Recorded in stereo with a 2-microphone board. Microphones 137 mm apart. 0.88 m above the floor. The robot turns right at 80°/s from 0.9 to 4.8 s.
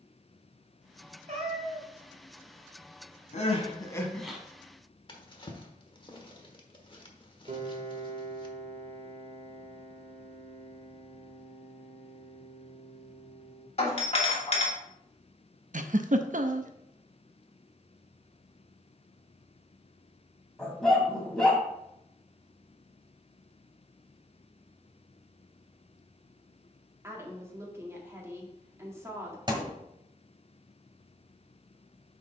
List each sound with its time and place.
1.3 s a cat meowing: 65° right, 1.9 m; by 1.9 s 15° right, 1.9 m
3.3 s crying: 105° left, 1.3 m; by 4.4 s 170° right, 1.3 m
5.1 s a drawer: 35° left (ahead or behind), 1.2 m
7.5 s a piano: 55° right (ahead or behind), 0.8 m
13.8 s a doorbell: 45° left (ahead or behind), 1.8 m
15.7 s a giggle: 65° right (ahead or behind), 0.5 m
20.6 s a dog barking: 5° left (ahead or behind), 2 m
27.0 s a woman speaking: 20° right (ahead or behind), 1.9 m
29.5 s a thud: 30° right (ahead or behind), 1.3 m